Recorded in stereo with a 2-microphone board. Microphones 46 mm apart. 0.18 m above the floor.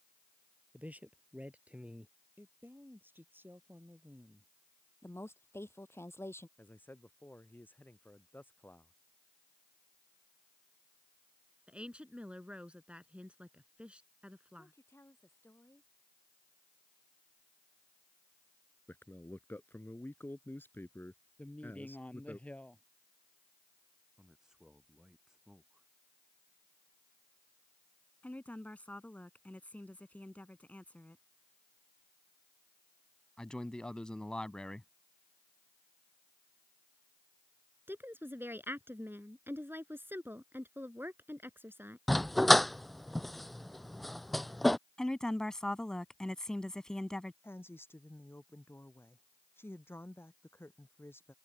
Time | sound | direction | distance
0.7 | a man speaking | 35° right (ahead or behind) | ?
2.4 | a woman speaking | 50° right (ahead or behind) | ?
5.0 | a woman speaking | 70° left (ahead or behind) | ?
6.6 | a man speaking | 45° left (ahead or behind) | ?
11.7 | a woman speaking | 25° right (ahead or behind) | ?
14.6 | a woman speaking | 80° left | ?
18.9 | a man speaking | 50° left (ahead or behind) | ?
21.4 | a woman speaking | 30° left (ahead or behind) | ?
24.2 | a man speaking | 10° right (ahead or behind) | ?
28.2 | a woman speaking | 35° left (ahead or behind) | ?
33.4 | a man speaking | 20° left (ahead or behind) | ?
37.9 | a woman speaking | 55° right (ahead or behind) | ?
42.1 | a dog barking | centre (ahead or behind) | ?
45.0 | a woman speaking | 15° left (ahead or behind) | ?
47.4 | a woman speaking | 60° left (ahead or behind) | ?